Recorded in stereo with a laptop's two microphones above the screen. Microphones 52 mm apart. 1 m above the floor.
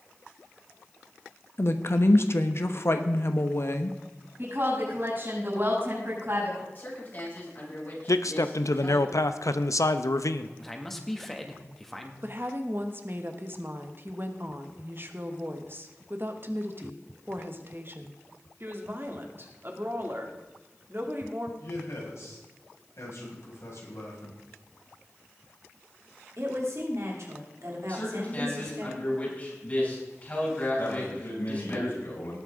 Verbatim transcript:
And the cunning stranger frightened him away. He called the collection the well-tempered clavicle, circumstances under which... Dick stepped into the narrow path cut in the side of the ravine. I must be fed, if I'm... But having once made up his mind, he went on in his shrill voice, without timidity or hesitation. He was violent, a brawler. Nobody more... Yes, answered the professor, laughing. It would seem natural that about circumstances under which this telegraphic dispatch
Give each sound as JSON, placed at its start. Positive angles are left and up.
{"t": 1.6, "sound": "a woman speaking", "side_deg": 50, "distance_m": 1.1}
{"t": 4.4, "sound": "a woman speaking", "side_deg": -45, "distance_m": 7.0}
{"t": 6.8, "sound": "a man speaking", "side_deg": 45, "distance_m": 6.5}
{"t": 8.1, "sound": "a man speaking", "side_deg": 80, "distance_m": 0.6}
{"t": 10.6, "sound": "a man speaking", "side_deg": 5, "distance_m": 2.0}
{"t": 12.2, "sound": "a woman speaking", "side_deg": -45, "distance_m": 1.1}
{"t": 18.6, "sound": "a woman speaking", "side_deg": -45, "distance_m": 2.5}
{"t": 21.6, "sound": "a man speaking", "side_deg": 65, "distance_m": 6.0}
{"t": 26.4, "sound": "a woman speaking", "side_deg": -60, "distance_m": 3.0}
{"t": 27.9, "sound": "a man speaking", "side_deg": 30, "distance_m": 7.0}
{"t": 30.8, "sound": "a man speaking", "side_deg": 55, "distance_m": 7.0}